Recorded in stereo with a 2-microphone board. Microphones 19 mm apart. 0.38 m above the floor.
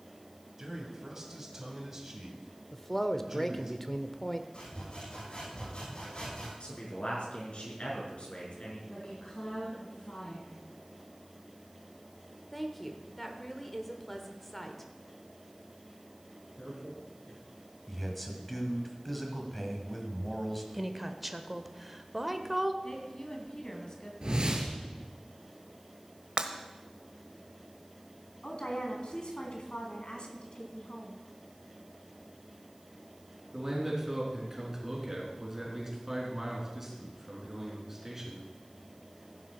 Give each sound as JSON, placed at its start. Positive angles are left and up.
{"t": 0.6, "sound": "a man speaking", "side_deg": -20, "distance_m": 3.0}
{"t": 2.7, "sound": "a man speaking", "side_deg": 20, "distance_m": 0.8}
{"t": 4.5, "sound": "sawing", "side_deg": 65, "distance_m": 7.5}
{"t": 6.6, "sound": "a man speaking", "side_deg": 80, "distance_m": 4.5}
{"t": 8.9, "sound": "a woman speaking", "side_deg": 70, "distance_m": 3.5}
{"t": 12.5, "sound": "a woman speaking", "side_deg": 10, "distance_m": 1.3}
{"t": 16.6, "sound": "a man speaking", "side_deg": 60, "distance_m": 5.5}
{"t": 17.9, "sound": "a man speaking", "side_deg": 5, "distance_m": 2.0}
{"t": 20.7, "sound": "a woman speaking", "side_deg": 0, "distance_m": 1.0}
{"t": 22.8, "sound": "a woman speaking", "side_deg": 35, "distance_m": 2.5}
{"t": 24.2, "sound": "a whoosh", "side_deg": -45, "distance_m": 2.0}
{"t": 26.4, "sound": "breaking glass", "side_deg": -50, "distance_m": 1.0}
{"t": 28.4, "sound": "a woman speaking", "side_deg": 55, "distance_m": 2.5}
{"t": 33.5, "sound": "a man speaking", "side_deg": -15, "distance_m": 3.5}